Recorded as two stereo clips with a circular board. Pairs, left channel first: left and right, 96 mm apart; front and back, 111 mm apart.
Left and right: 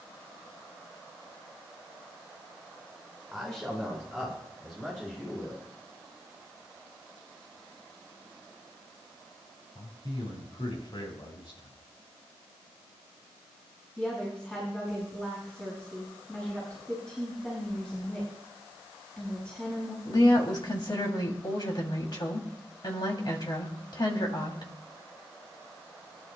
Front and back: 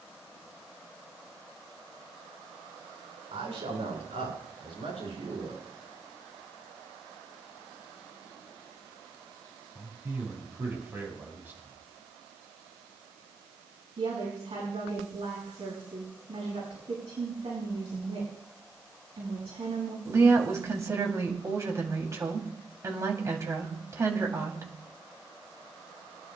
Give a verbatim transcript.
I shall mount up as much as you will. I'm feeling pretty fair by this time. The others had rugged black surfaces measured up to fifteen centimeters in width, and were ten or more. Leah was considerably older than Rachel, and like Edra, tender-eyed.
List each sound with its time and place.
3.3 s a man speaking: straight behind, 6.5 m; by 5.6 s 175° left, 9.5 m
9.8 s a man speaking: 110° left, 5.5 m
14.0 s a woman speaking: 170° left, 5.5 m
20.1 s a woman speaking: 120° left, 2.5 m